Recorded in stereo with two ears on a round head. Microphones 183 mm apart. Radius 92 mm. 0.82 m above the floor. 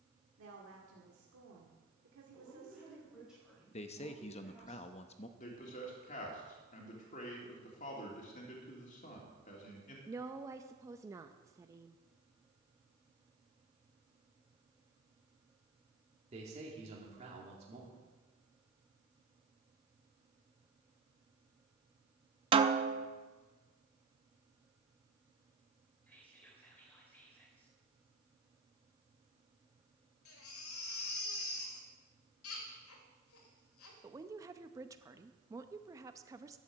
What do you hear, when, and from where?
0.4 s a woman speaking: 80° right, 1.8 m
2.3 s a woman speaking: 5° right (ahead or behind), 4.5 m
3.7 s a man speaking: 35° left (ahead or behind), 0.8 m
5.4 s a man speaking: 40° left (ahead or behind), 2.5 m
10.1 s a woman speaking: 15° right (ahead or behind), 0.5 m
16.3 s a man speaking: 35° right (ahead or behind), 2 m
22.5 s a snare drum: 25° right (ahead or behind), 0.6 m
26.1 s whispering: 5° left (ahead or behind), 4 m
30.2 s a baby crying: 85° left, 3 m
34.0 s a woman speaking: 15° right (ahead or behind), 0.6 m